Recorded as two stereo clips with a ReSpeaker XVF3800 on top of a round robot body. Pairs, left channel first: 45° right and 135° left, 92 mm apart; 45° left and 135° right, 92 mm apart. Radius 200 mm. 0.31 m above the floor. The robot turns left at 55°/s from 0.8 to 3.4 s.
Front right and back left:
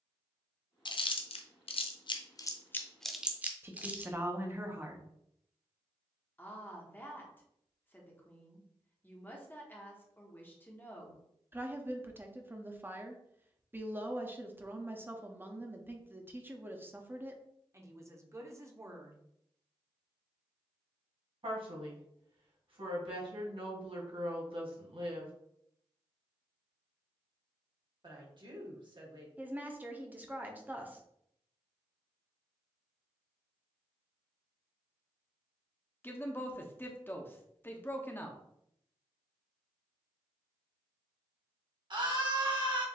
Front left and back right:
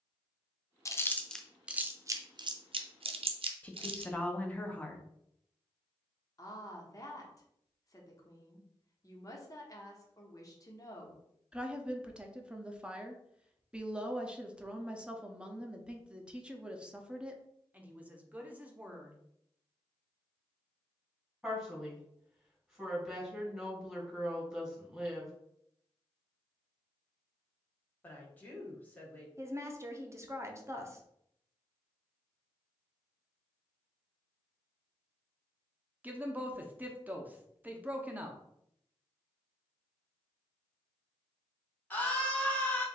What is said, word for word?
She keeps it all in her heart. Ah, that, said the queen, you must not ask or wish to know. Could I have been protected from the fire? Below, I should have thrown myself among them, and think that the teacher would have suffered it. And he was as good as his word. Partially, for a better, nobler girl doesn't live. But I do, said Lady. His master he describes thus. Give them both a stiff dose. They've broken up.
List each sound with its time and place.
0.8 s chewing: 10° right, 0.6 m; by 4.1 s 150° right, 0.6 m
3.6 s a woman speaking: 105° left, 1.2 m
6.4 s a woman speaking: 15° left, 1.4 m
11.5 s a woman speaking: 165° left, 0.9 m
17.7 s a woman speaking: 165° left, 1.1 m
21.4 s a woman speaking: 140° left, 2 m
28.0 s a woman speaking: 115° left, 1.8 m
29.4 s a woman speaking: 165° right, 1.0 m
36.0 s a man speaking: 85° right, 1.0 m
41.9 s a scream: 115° left, 1.9 m